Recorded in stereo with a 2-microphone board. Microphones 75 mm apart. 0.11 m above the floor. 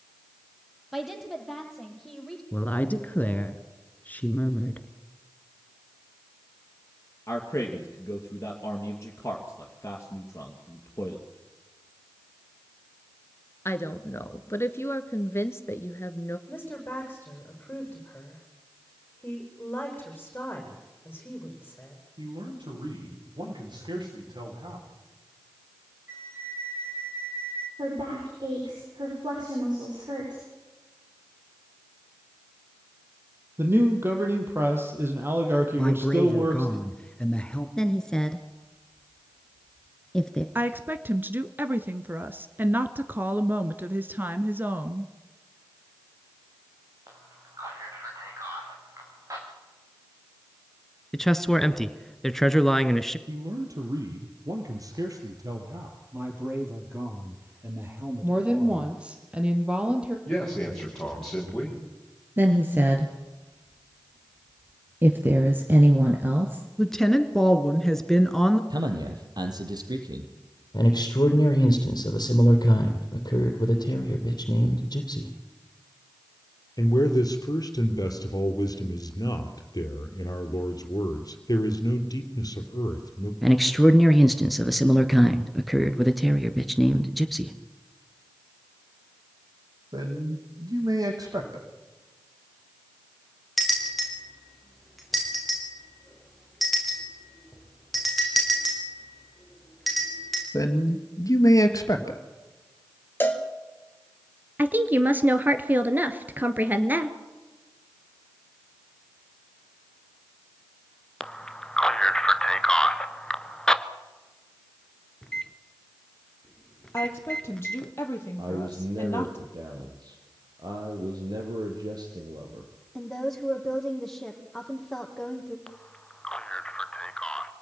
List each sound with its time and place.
0.9 s a woman speaking: centre (ahead or behind), 4 m; by 2.4 s 5° left (ahead or behind), 4.5 m
2.5 s a woman speaking: 20° left (ahead or behind), 1.4 m
7.3 s a man speaking: 35° left (ahead or behind), 2.5 m
13.7 s a woman speaking: 35° left (ahead or behind), 1.5 m
16.5 s a woman speaking: 25° left (ahead or behind), 8 m
22.2 s a man speaking: 80° right, 10 m
26.1 s a flute: 30° right (ahead or behind), 3 m
27.8 s a woman speaking: 70° right (ahead or behind), 9 m
33.6 s a man speaking: 30° right (ahead or behind), 3.5 m
35.8 s a man speaking: 15° left (ahead or behind), 1.9 m
37.8 s a woman speaking: 10° left (ahead or behind), 1.2 m
40.5 s a woman speaking: 25° right (ahead or behind), 1.2 m
47.1 s a man speaking: 45° right (ahead or behind), 9.5 m
51.1 s a man speaking: 5° left (ahead or behind), 1.2 m
53.3 s a man speaking: 50° right (ahead or behind), 3 m
56.1 s a man speaking: 30° right (ahead or behind), 3.5 m
58.2 s a woman speaking: 15° right (ahead or behind), 3 m
60.3 s a man speaking: 5° left (ahead or behind), 10 m
62.4 s a woman speaking: 25° right (ahead or behind), 2 m
66.8 s a woman speaking: 5° left (ahead or behind), 1.7 m
68.7 s a man speaking: 60° right (ahead or behind), 3.5 m
70.7 s a man speaking: 55° left (ahead or behind), 3 m
76.8 s a man speaking: 55° left (ahead or behind), 3 m
83.4 s a man speaking: centre (ahead or behind), 1.6 m
89.9 s a man speaking: 55° right (ahead or behind), 6 m
93.6 s a bell: centre (ahead or behind), 7.5 m
100.5 s a man speaking: 50° left (ahead or behind), 2.5 m
103.2 s a cowbell: 25° left (ahead or behind), 2 m
104.6 s a woman speaking: 25° right (ahead or behind), 1.7 m
111.2 s a man speaking: 10° left (ahead or behind), 1.1 m
115.2 s a microwave: 10° left (ahead or behind), 1.0 m
116.9 s a woman speaking: 35° left (ahead or behind), 3 m
118.4 s a man speaking: 60° right (ahead or behind), 3.5 m
123.0 s a woman speaking: 5° left (ahead or behind), 4.5 m
125.7 s a man speaking: 10° left (ahead or behind), 1.5 m